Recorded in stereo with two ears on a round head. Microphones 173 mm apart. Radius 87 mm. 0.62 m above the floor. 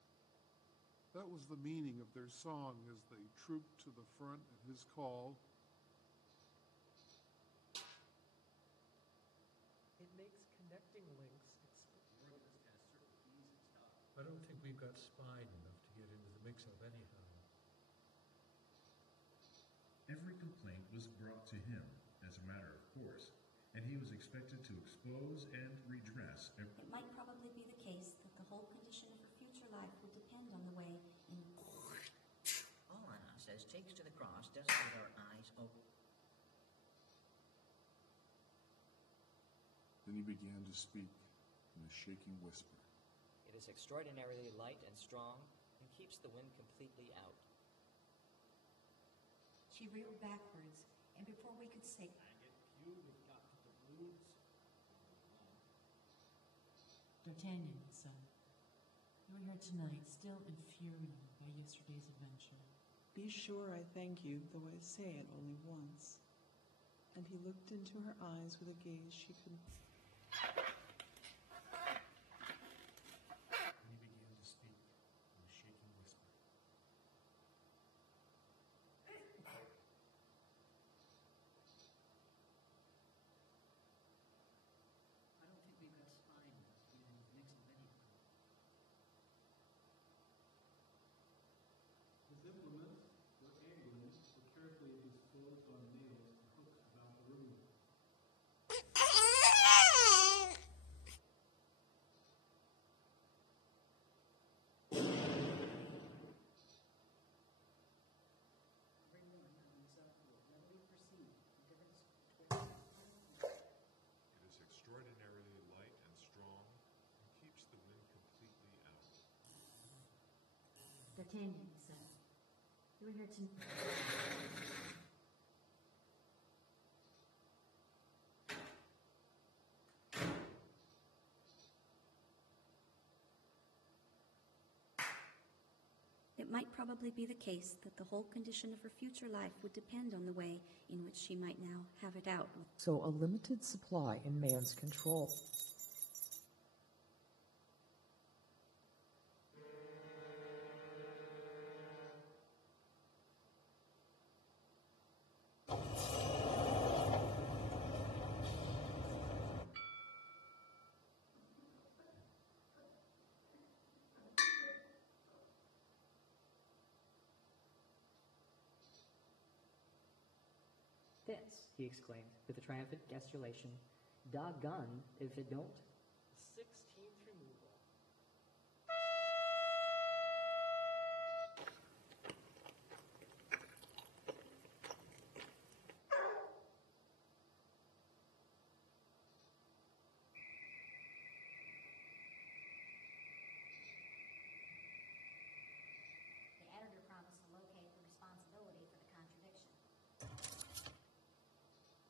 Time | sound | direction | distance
1.1 | a man speaking | 5° right (ahead or behind) | 0.6 m
7.8 | a snare drum | 35° right (ahead or behind) | 7.5 m
10.0 | a man speaking | 10° right (ahead or behind) | 2.5 m
12.1 | a man speaking | 70° right (ahead or behind) | 5.5 m
14.2 | a man speaking | 75° right (ahead or behind) | 3.5 m
20.1 | a man speaking | 70° left (ahead or behind) | 4.5 m
26.8 | a woman speaking | 30° left (ahead or behind) | 4.5 m
31.6 | throat clearing | 45° left (ahead or behind) | 1.5 m
32.9 | a man speaking | 70° right (ahead or behind) | 3 m
34.7 | a clap | 55° left (ahead or behind) | 3 m
40.1 | a man speaking | 20° left (ahead or behind) | 1.1 m
43.5 | a man speaking | 35° right (ahead or behind) | 1.3 m
49.7 | a woman speaking | 40° right (ahead or behind) | 5 m
52.2 | a man speaking | 40° right (ahead or behind) | 5 m
57.2 | a woman speaking | 35° left (ahead or behind) | 4 m
63.1 | a woman speaking | 35° left (ahead or behind) | 1.4 m
69.7 | a squeak | 45° right (ahead or behind) | 0.7 m
73.8 | a man speaking | 80° left | 4 m
79.1 | a sneeze | 25° left (ahead or behind) | 4 m
85.4 | a man speaking | 75° left (ahead or behind) | 5 m
92.3 | a man speaking | 75° left (ahead or behind) | 6.5 m
98.7 | a baby crying | 70° left (ahead or behind) | 0.5 m
104.9 | an explosion | 25° left (ahead or behind) | 3.5 m
109.0 | a man speaking | 70° left (ahead or behind) | 9 m
112.5 | dishes clattering | 20° right (ahead or behind) | 1.9 m
114.3 | a man speaking | 60° right (ahead or behind) | 2.5 m
119.4 | cutlery clinking | 10° right (ahead or behind) | 5.5 m
121.2 | a woman speaking | 65° right (ahead or behind) | 2.5 m
123.6 | a sliding door | 5° left (ahead or behind) | 1.8 m
128.5 | a door slam | centre (ahead or behind) | 8 m
135.0 | a clap | 10° left (ahead or behind) | 4 m
136.4 | a woman speaking | 50° right (ahead or behind) | 1.1 m
142.8 | a woman speaking | 20° right (ahead or behind) | 0.6 m
144.5 | keys jangling | 60° right (ahead or behind) | 1.2 m
149.5 | a violin | 60° left (ahead or behind) | 5.5 m
155.7 | a sliding door | 35° left (ahead or behind) | 1.5 m
159.8 | a bell | 80° right | 2 m
161.3 | laughter | 80° left | 5.5 m
164.4 | a bell | 40° left (ahead or behind) | 1.0 m
171.3 | a man speaking | 10° left (ahead or behind) | 1.5 m
176.3 | a man speaking | 5° left (ahead or behind) | 3 m
178.9 | a trumpet | 10° left (ahead or behind) | 1.1 m
181.6 | chewing | 45° right (ahead or behind) | 1.5 m
186.1 | a dog barking | 90° left | 5 m
190.3 | an alarm | 20° left (ahead or behind) | 6.5 m
196.6 | a woman speaking | 10° left (ahead or behind) | 6 m
200.2 | a drawer | 25° right (ahead or behind) | 0.8 m